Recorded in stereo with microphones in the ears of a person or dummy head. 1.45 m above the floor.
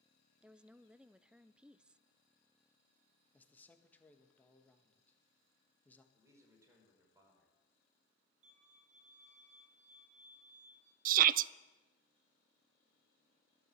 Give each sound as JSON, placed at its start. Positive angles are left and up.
{"t": 0.4, "sound": "a woman speaking", "side_deg": -5, "distance_m": 0.5}
{"t": 3.3, "sound": "a man speaking", "side_deg": 10, "distance_m": 1.6}
{"t": 6.1, "sound": "a man speaking", "side_deg": -15, "distance_m": 5.0}
{"t": 8.4, "sound": "a violin", "side_deg": -40, "distance_m": 2.5}
{"t": 11.1, "sound": "a shout", "side_deg": -45, "distance_m": 0.5}